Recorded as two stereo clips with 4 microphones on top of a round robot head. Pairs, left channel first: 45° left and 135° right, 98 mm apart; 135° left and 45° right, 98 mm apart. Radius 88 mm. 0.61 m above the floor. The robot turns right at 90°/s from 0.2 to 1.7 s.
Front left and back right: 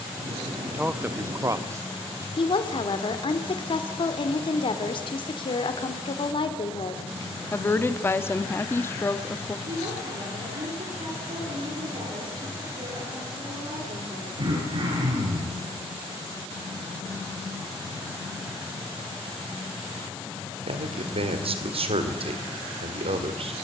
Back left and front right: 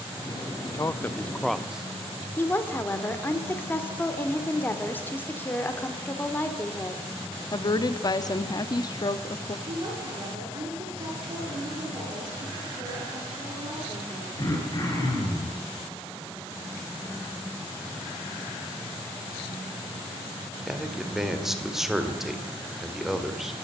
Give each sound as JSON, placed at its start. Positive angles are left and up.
{"t": 0.6, "sound": "a man speaking", "azimuth_deg": 145, "distance_m": 0.6}
{"t": 2.4, "sound": "a woman speaking", "azimuth_deg": 65, "distance_m": 2.5}
{"t": 7.5, "sound": "a woman speaking", "azimuth_deg": 105, "distance_m": 1.4}
{"t": 9.7, "sound": "a woman speaking", "azimuth_deg": -95, "distance_m": 10.0}
{"t": 14.4, "sound": "throat clearing", "azimuth_deg": -170, "distance_m": 9.0}
{"t": 20.7, "sound": "a man speaking", "azimuth_deg": -130, "distance_m": 2.0}